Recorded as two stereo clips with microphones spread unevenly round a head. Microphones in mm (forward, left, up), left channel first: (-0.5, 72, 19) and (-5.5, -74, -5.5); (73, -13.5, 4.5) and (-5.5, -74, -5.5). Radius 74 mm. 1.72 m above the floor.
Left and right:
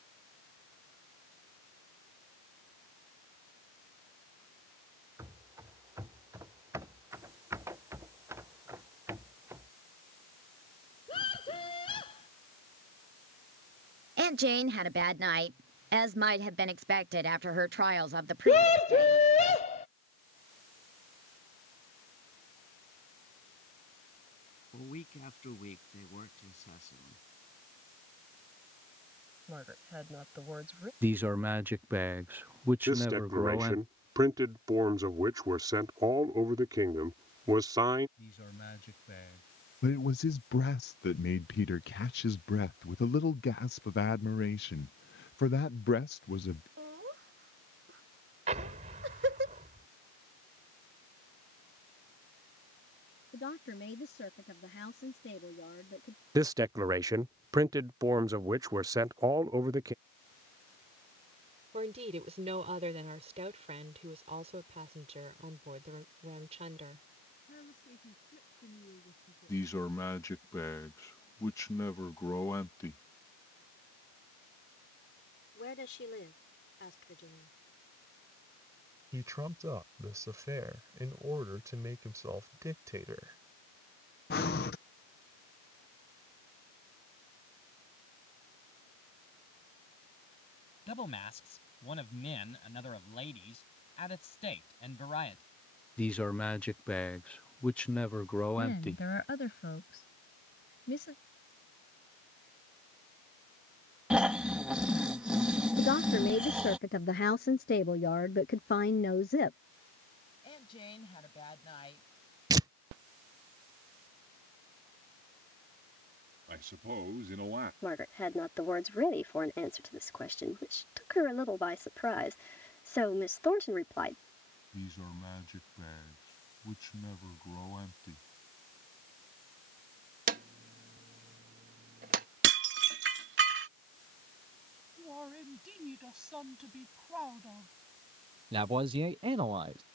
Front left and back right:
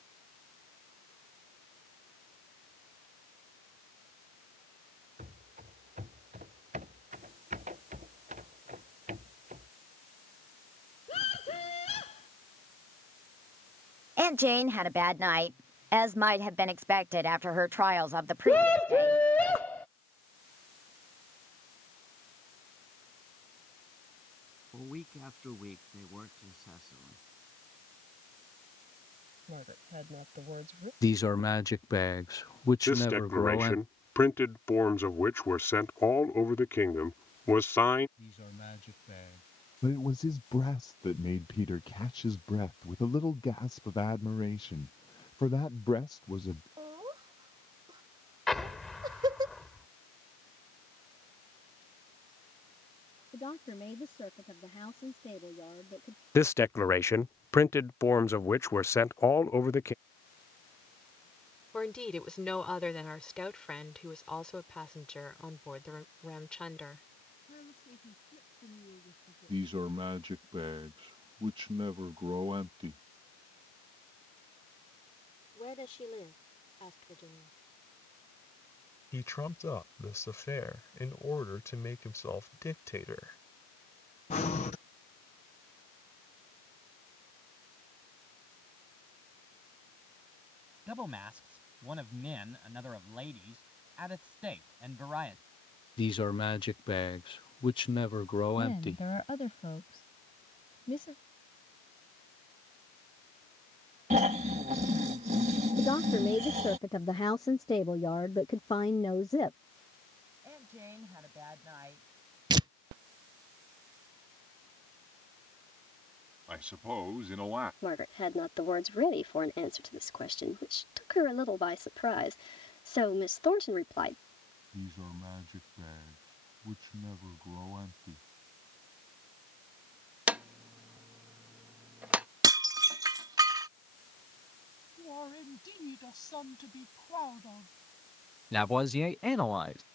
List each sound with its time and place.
5.2 s running footsteps: 165° right
11.1 s a scream: 35° left
14.2 s a woman speaking: 75° right
18.5 s a scream: 110° left
24.7 s a man speaking: 130° left
29.5 s a woman speaking: 175° right
31.0 s a man speaking: 15° right
32.9 s a man speaking: 25° right
38.2 s a man speaking: 60° left
39.8 s a man speaking: 100° left
46.8 s laughter: 100° right
48.5 s an explosion: 45° right
53.3 s a woman speaking: 95° left
56.4 s a man speaking: 25° right
61.7 s a woman speaking: 40° right
67.5 s a woman speaking: 55° left
69.5 s a man speaking: 155° left
75.5 s a woman speaking: 90° left
79.1 s a man speaking: 20° right
84.3 s breathing: 70° left
90.9 s a man speaking: 135° left
96.0 s a man speaking: 5° left
98.6 s a woman speaking: 90° left
104.1 s snoring: straight behind
105.8 s a woman speaking: 100° left
110.4 s a woman speaking: 140° left
112.5 s tearing paper: 155° right
116.5 s a man speaking: 65° right
117.8 s a woman speaking: 15° left
124.7 s a man speaking: 150° left
130.3 s a drawer: 65° right
132.4 s dishes clattering: 95° right
135.0 s a man speaking: 5° right
138.5 s a man speaking: 40° right